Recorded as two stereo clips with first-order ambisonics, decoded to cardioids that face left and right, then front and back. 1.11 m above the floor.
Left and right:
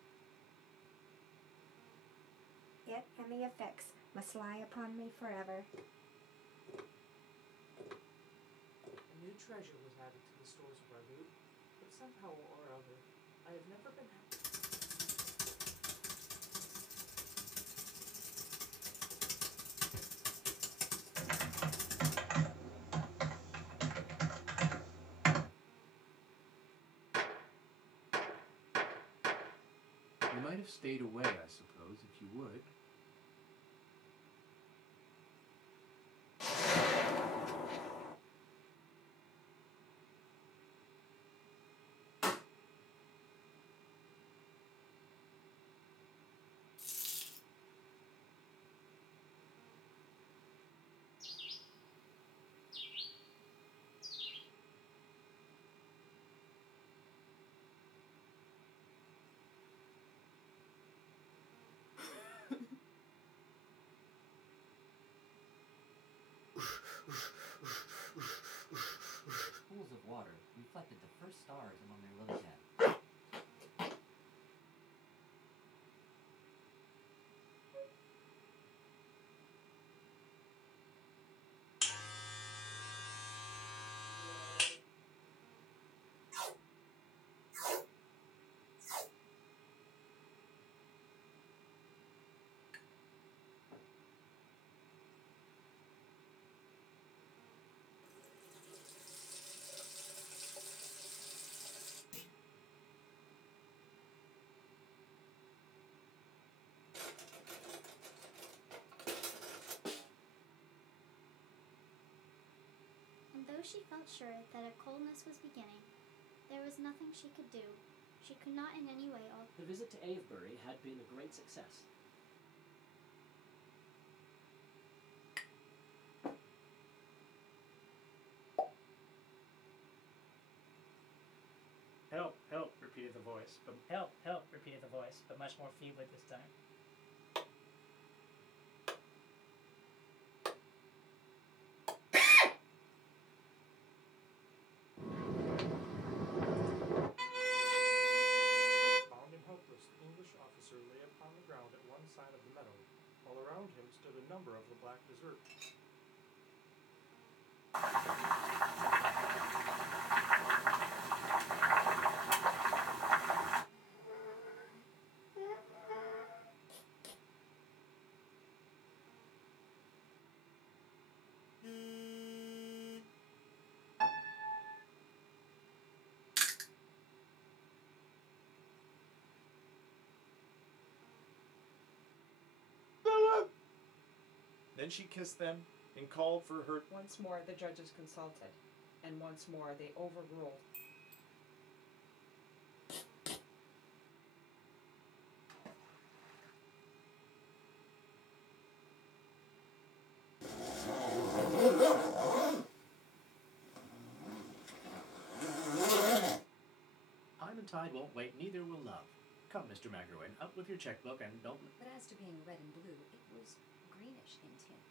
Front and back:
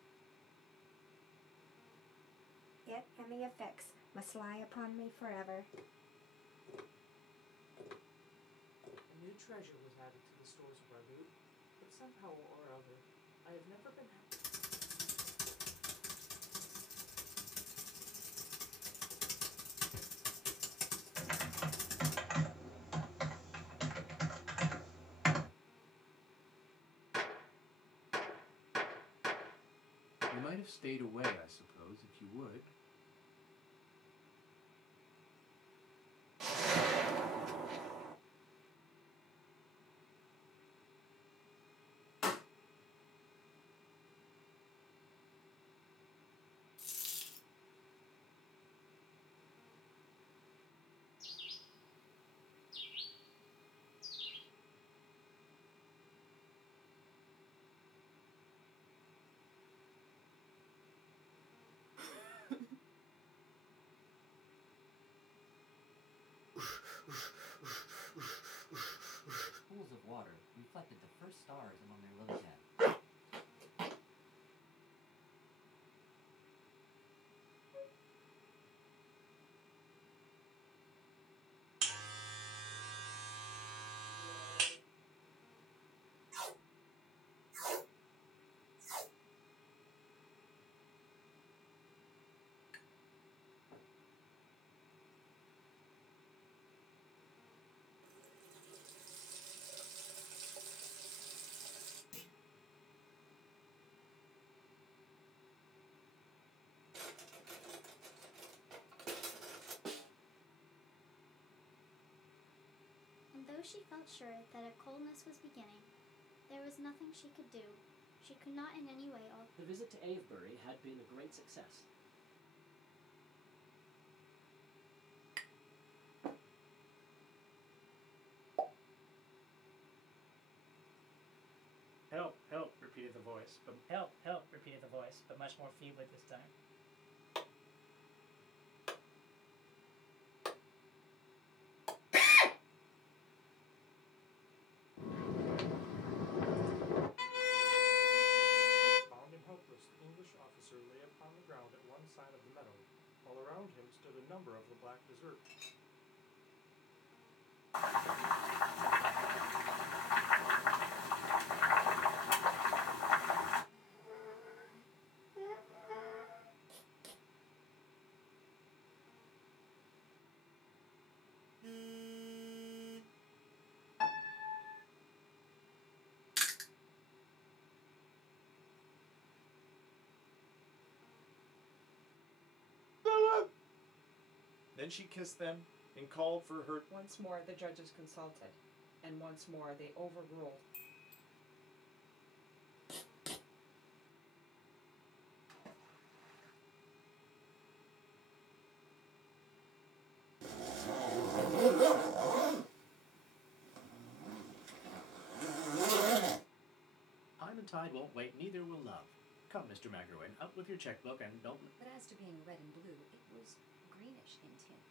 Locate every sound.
2.9 s a woman speaking: 125° right, 1.0 m; by 5.7 s 10° left, 1.0 m
5.7 s tapping: 10° right, 1.3 m
9.1 s a woman speaking: 20° right, 1.0 m
14.3 s typing on a keyboard: 45° left, 1.3 m
21.2 s typing on a keyboard: 95° right, 0.6 m
27.1 s a gunshot: 100° right, 1.0 m
30.3 s a man speaking: 25° right, 1.3 m
36.4 s a whoosh: 135° left, 0.6 m
42.2 s a pop: 15° left, 1.0 m
46.8 s a dropped coin: 25° left, 0.5 m
51.2 s a bird: 30° left, 1.1 m
62.0 s laughter: 155° left, 1.0 m
66.5 s breathing: 110° right, 0.8 m
69.7 s a man speaking: 15° right, 1.4 m
72.3 s a zipper: 145° left, 1.2 m
77.7 s a flute: 20° right, 1.4 m
81.8 s a buzzer: 160° left, 0.9 m
86.3 s tape being pulled: 125° right, 0.7 m
92.7 s tapping: 5° right, 1.4 m
98.0 s a running tap: 175° right, 0.6 m
102.1 s a clunk: 55° left, 1.5 m
106.9 s a drawer: 130° right, 1.0 m
109.8 s a snare drum: straight behind, 0.6 m
113.3 s a woman speaking: 75° right, 0.6 m
119.6 s a man speaking: 155° right, 0.5 m
125.4 s tapping: 155° left, 0.5 m
128.6 s a pop: 145° left, 0.7 m
132.1 s a man speaking: 155° left, 0.6 m
133.9 s a man speaking: 155° left, 0.9 m
137.3 s chopping: 60° right, 0.9 m
142.1 s a drill: 20° right, 1.2 m
145.0 s snoring: 20° right, 0.9 m
147.2 s a violin: 15° right, 0.6 m
149.1 s a man speaking: 60° right, 0.8 m
155.4 s a clink: 45° right, 0.9 m
157.7 s boiling: 25° right, 1.0 m
163.7 s a squeak: 75° left, 0.7 m
166.7 s writing: 105° left, 0.7 m
171.6 s a phone buzzing: 120° left, 0.5 m
174.0 s a piano: 50° right, 0.9 m
176.4 s chewing: 85° right, 0.6 m
183.1 s a shout: 145° right, 0.6 m
184.8 s a man speaking: 100° right, 0.8 m
186.9 s a woman speaking: 120° left, 0.8 m
190.7 s a chime: 35° right, 0.7 m
192.9 s writing: 80° left, 0.6 m
195.5 s a splash: 105° right, 1.0 m
200.4 s a zipper: 155° left, 0.9 m
207.4 s a man speaking: 20° right, 0.8 m
211.8 s a woman speaking: 150° left, 0.9 m